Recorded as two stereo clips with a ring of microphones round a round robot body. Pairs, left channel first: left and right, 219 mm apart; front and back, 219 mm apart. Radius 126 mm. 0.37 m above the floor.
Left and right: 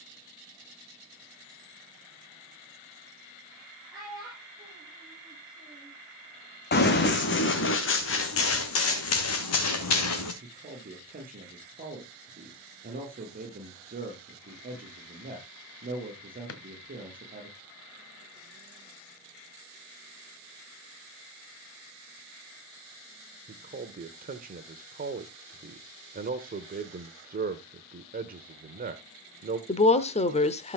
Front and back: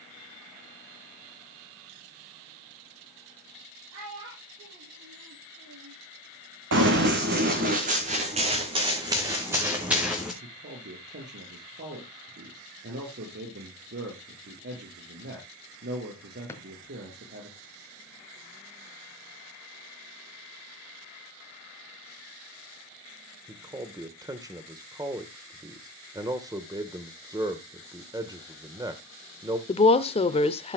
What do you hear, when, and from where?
3.9 s a child speaking: 170° right, 9 m; by 6.0 s 165° right, 7.5 m
6.7 s running footsteps: 135° left, 2.5 m; by 10.3 s 90° left, 2.5 m
10.4 s a man speaking: 140° right, 7 m
16.5 s a drawer: 80° left, 1.2 m
23.5 s a man speaking: 115° right, 1.2 m
29.7 s a woman speaking: 50° left, 1.0 m